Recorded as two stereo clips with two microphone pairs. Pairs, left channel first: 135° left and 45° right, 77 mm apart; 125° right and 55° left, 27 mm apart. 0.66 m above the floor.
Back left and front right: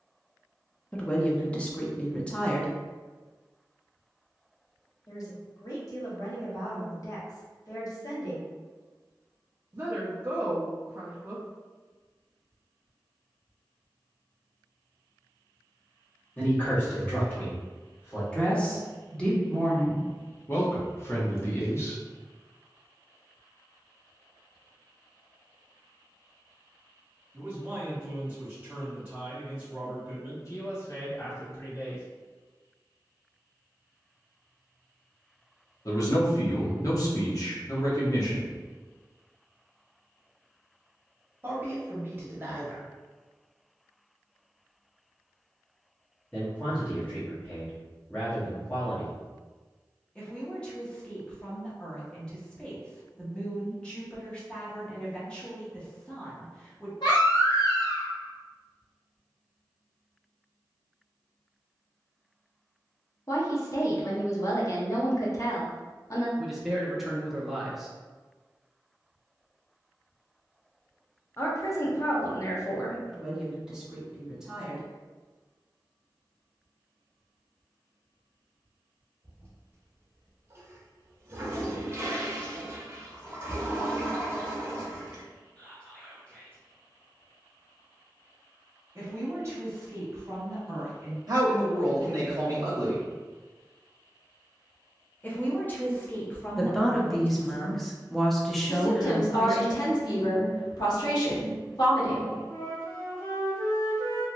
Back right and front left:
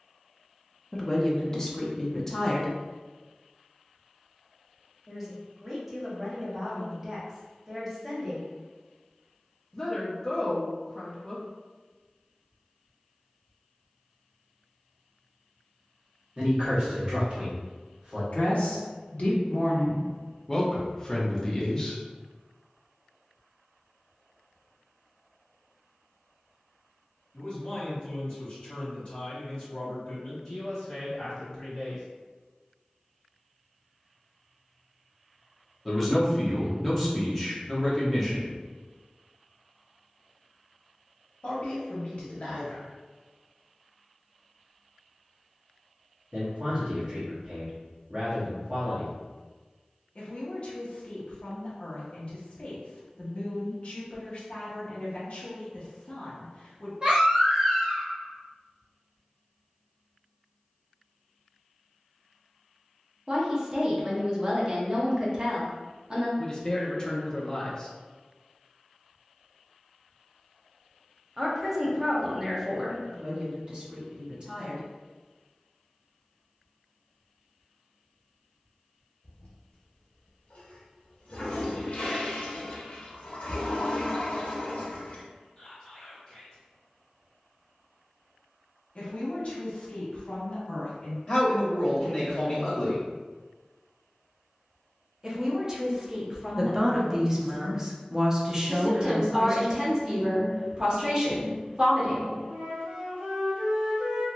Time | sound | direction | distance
0.9 | a woman speaking | 165° right | 0.5 m
5.1 | a woman speaking | 140° left | 1.3 m
9.7 | a woman speaking | 70° right | 0.8 m
16.4 | a man speaking | 90° left | 1.4 m
18.3 | a woman speaking | 150° right | 1.1 m
20.5 | a woman speaking | 175° left | 0.8 m
27.3 | a man speaking | 110° right | 1.6 m
30.4 | a woman speaking | 170° left | 1.7 m
35.9 | a man speaking | 155° left | 1.1 m
41.4 | a man speaking | 95° right | 1.2 m
46.3 | a man speaking | 90° left | 1.0 m
50.1 | a woman speaking | 150° right | 0.9 m
57.0 | a baby crying | 115° left | 1.2 m
63.3 | a woman speaking | 110° left | 0.8 m
66.4 | a man speaking | 125° right | 0.5 m
71.4 | a woman speaking | 135° left | 0.7 m
73.1 | a woman speaking | 35° left | 1.4 m
79.2 | a toilet flushing | 95° right | 1.0 m
85.6 | whispering | 160° right | 1.3 m
89.0 | a woman speaking | 85° right | 1.2 m
91.3 | a man speaking | 70° right | 1.1 m
95.2 | a woman speaking | 100° left | 0.8 m
96.6 | a woman speaking | 55° left | 0.6 m
98.7 | a woman speaking | 120° left | 1.3 m
102.5 | a flute | 80° left | 1.4 m